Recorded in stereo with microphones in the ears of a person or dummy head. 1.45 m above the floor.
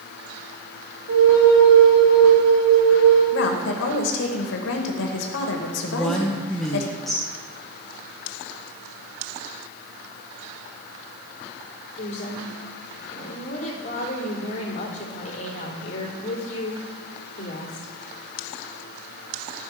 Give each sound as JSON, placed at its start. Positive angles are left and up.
{"t": 1.1, "sound": "a flute", "side_deg": -65, "distance_m": 4.5}
{"t": 3.3, "sound": "a woman speaking", "side_deg": 70, "distance_m": 1.2}
{"t": 5.9, "sound": "a woman speaking", "side_deg": 0, "distance_m": 0.6}
{"t": 12.0, "sound": "a woman speaking", "side_deg": 45, "distance_m": 3.0}